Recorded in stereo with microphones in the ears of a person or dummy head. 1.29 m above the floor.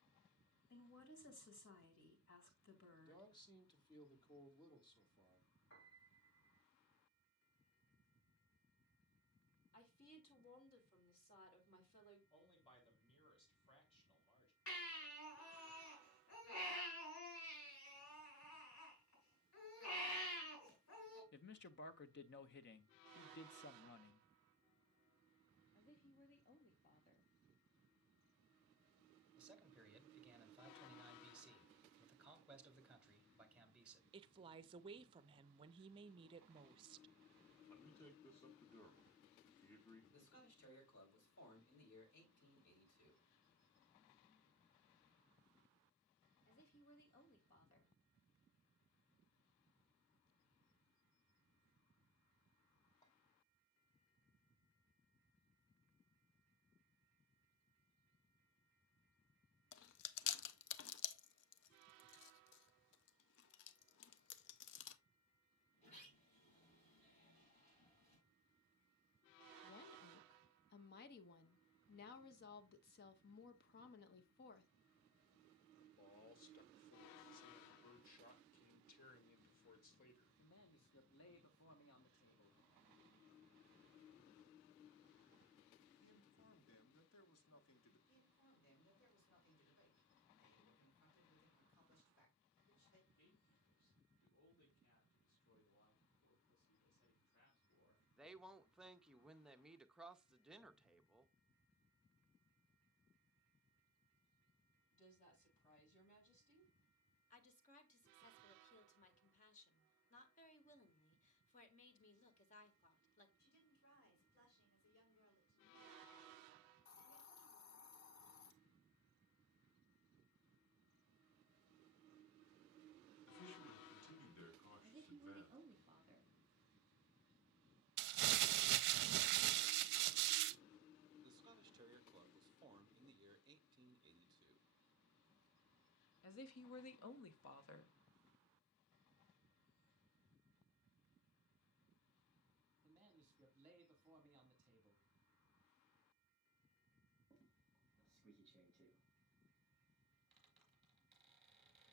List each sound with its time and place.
0.7 s a woman speaking: 60° left (ahead or behind), 2 m
2.9 s a man speaking: 25° left (ahead or behind), 1.4 m
5.7 s a piano: 75° left (ahead or behind), 3 m
9.7 s a woman speaking: 50° left (ahead or behind), 2.5 m
12.3 s a man speaking: 35° left (ahead or behind), 3 m
14.7 s a baby crying: 75° left (ahead or behind), 3.5 m
21.3 s a man speaking: 50° left (ahead or behind), 0.6 m
25.7 s a woman speaking: 40° left (ahead or behind), 0.9 m
29.4 s a man speaking: 5° right (ahead or behind), 1.7 m
34.1 s a woman speaking: 25° right (ahead or behind), 0.6 m
37.7 s a man speaking: 15° left (ahead or behind), 0.7 m
40.1 s a man speaking: 75° left (ahead or behind), 4 m
46.5 s a woman speaking: 75° left (ahead or behind), 2.5 m
53.0 s a clink: 35° left (ahead or behind), 2.5 m
59.7 s chewing: 65° left (ahead or behind), 0.5 m
65.7 s a sliding door: 40° left (ahead or behind), 6 m
69.6 s a woman speaking: 55° left (ahead or behind), 0.8 m
75.8 s a man speaking: 50° left (ahead or behind), 1.7 m
80.4 s a man speaking: 75° left (ahead or behind), 1.1 m
86.0 s a man speaking: 70° left (ahead or behind), 1.3 m
88.1 s a man speaking: 70° left (ahead or behind), 3 m
93.1 s a man speaking: 70° left (ahead or behind), 4.5 m
98.2 s a woman speaking: centre (ahead or behind), 0.5 m
104.9 s a woman speaking: 45° left (ahead or behind), 5.5 m
107.3 s a woman speaking: 40° left (ahead or behind), 1.5 m
113.4 s a woman speaking: 90° left, 3 m
116.8 s a hiss: 65° left (ahead or behind), 0.9 m
123.3 s a man speaking: 85° left, 4 m
124.8 s a woman speaking: 20° right (ahead or behind), 1.4 m
128.0 s crumpling: 60° right (ahead or behind), 0.6 m
131.2 s a man speaking: 25° right (ahead or behind), 0.7 m
136.2 s a woman speaking: 80° left, 0.7 m
142.8 s a man speaking: 10° right (ahead or behind), 1.7 m
147.3 s a squeak: 5° left (ahead or behind), 3 m